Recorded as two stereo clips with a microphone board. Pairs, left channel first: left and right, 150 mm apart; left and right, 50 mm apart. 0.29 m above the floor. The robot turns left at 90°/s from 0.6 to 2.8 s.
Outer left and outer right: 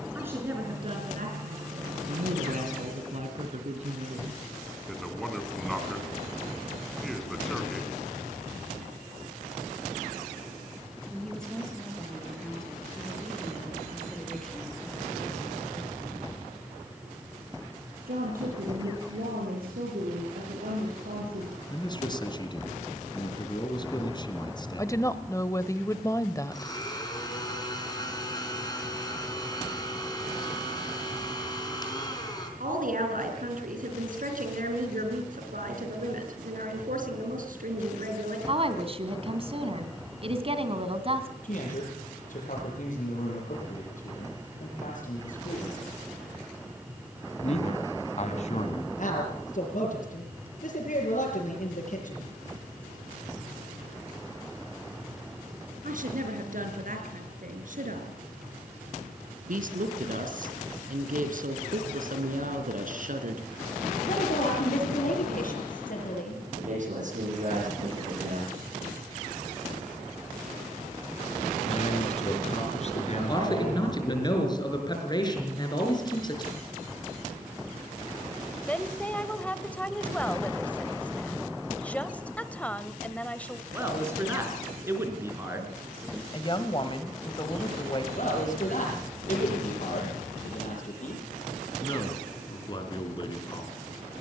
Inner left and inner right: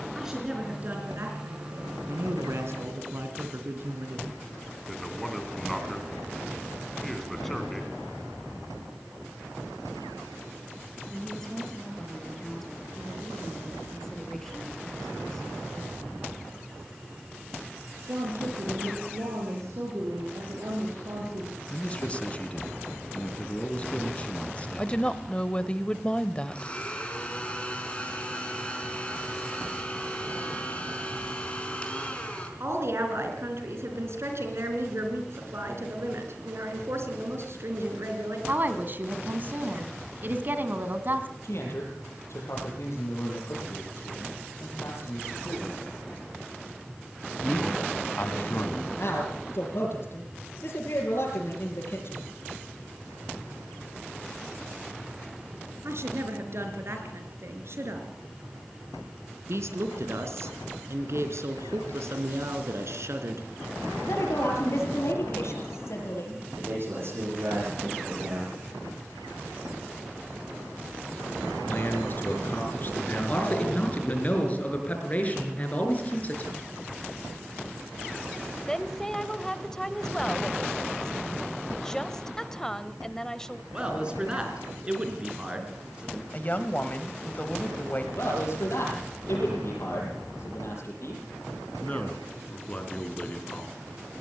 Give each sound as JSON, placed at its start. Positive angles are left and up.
{"t": 0.1, "sound": "a woman speaking", "azimuth_deg": -15, "distance_m": 4.0}
{"t": 2.1, "sound": "a man speaking", "azimuth_deg": -60, "distance_m": 2.5}
{"t": 4.9, "sound": "a man speaking", "side_deg": 0, "distance_m": 2.5}
{"t": 11.1, "sound": "a woman speaking", "side_deg": 5, "distance_m": 5.0}
{"t": 18.1, "sound": "a woman speaking", "side_deg": -80, "distance_m": 6.0}
{"t": 21.7, "sound": "a man speaking", "side_deg": 30, "distance_m": 2.5}
{"t": 24.8, "sound": "a woman speaking", "side_deg": 20, "distance_m": 0.9}
{"t": 26.5, "sound": "a blender", "side_deg": 25, "distance_m": 4.0}
{"t": 32.6, "sound": "a woman speaking", "side_deg": -65, "distance_m": 4.0}
{"t": 38.5, "sound": "a woman speaking", "side_deg": -40, "distance_m": 2.0}
{"t": 41.4, "sound": "a man speaking", "side_deg": 60, "distance_m": 7.0}
{"t": 47.4, "sound": "a man speaking", "side_deg": 50, "distance_m": 2.0}
{"t": 49.0, "sound": "a man speaking", "side_deg": 60, "distance_m": 6.0}
{"t": 55.8, "sound": "a woman speaking", "side_deg": -65, "distance_m": 4.0}
{"t": 59.5, "sound": "a woman speaking", "side_deg": -65, "distance_m": 3.0}
{"t": 64.1, "sound": "a woman speaking", "side_deg": 65, "distance_m": 7.5}
{"t": 66.5, "sound": "a man speaking", "side_deg": -55, "distance_m": 9.5}
{"t": 71.7, "sound": "a man speaking", "side_deg": 45, "distance_m": 5.5}
{"t": 73.3, "sound": "a man speaking", "side_deg": 30, "distance_m": 5.5}
{"t": 78.7, "sound": "a woman speaking", "side_deg": 10, "distance_m": 1.0}
{"t": 83.7, "sound": "a man speaking", "side_deg": -15, "distance_m": 3.5}
{"t": 86.3, "sound": "a woman speaking", "side_deg": 35, "distance_m": 1.7}
{"t": 88.1, "sound": "a man speaking", "side_deg": 60, "distance_m": 8.5}
{"t": 91.8, "sound": "a man speaking", "side_deg": 30, "distance_m": 4.0}